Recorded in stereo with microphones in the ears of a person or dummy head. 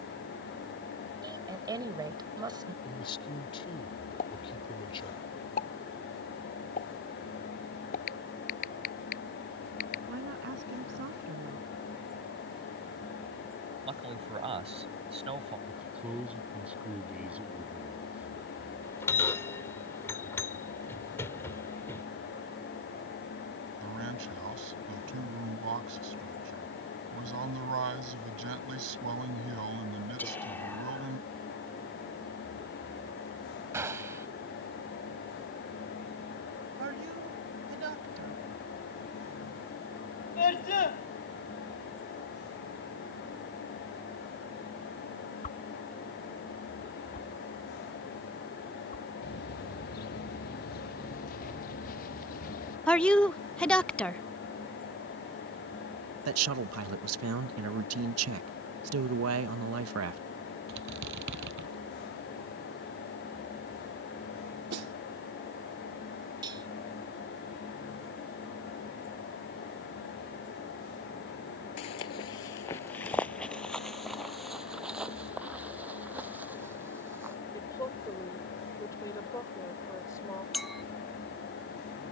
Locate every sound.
1.2 s a woman speaking: 25° right (ahead or behind)
2.8 s a man speaking: 25° left (ahead or behind)
4.2 s a pop: 35° left (ahead or behind)
8.1 s typing on a keyboard: 50° left (ahead or behind)
10.1 s a woman speaking: 60° right (ahead or behind)
13.8 s a man speaking: 35° right (ahead or behind)
15.7 s a man speaking: 10° right (ahead or behind)
18.8 s a bell: 15° left (ahead or behind)
23.8 s a man speaking: 75° right (ahead or behind)
30.2 s whispering: 10° left (ahead or behind)
33.7 s a gunshot: 15° right (ahead or behind)
36.8 s a woman speaking: 75° right (ahead or behind)
40.4 s a scream: 50° left (ahead or behind)
45.4 s a whoosh: 40° left (ahead or behind)
49.2 s footsteps: 55° left (ahead or behind); by 52.8 s 45° left (ahead or behind)
52.9 s a woman speaking: 5° left (ahead or behind)
56.2 s a man speaking: 85° right
60.7 s a squeak: 70° right (ahead or behind)
64.7 s a snare drum: 65° right (ahead or behind)
66.4 s cutlery clinking: 25° right (ahead or behind)
71.8 s footsteps: 20° left (ahead or behind); by 77.3 s 15° right (ahead or behind)
77.5 s a woman speaking: 20° left (ahead or behind)
80.5 s a clink: 5° right (ahead or behind)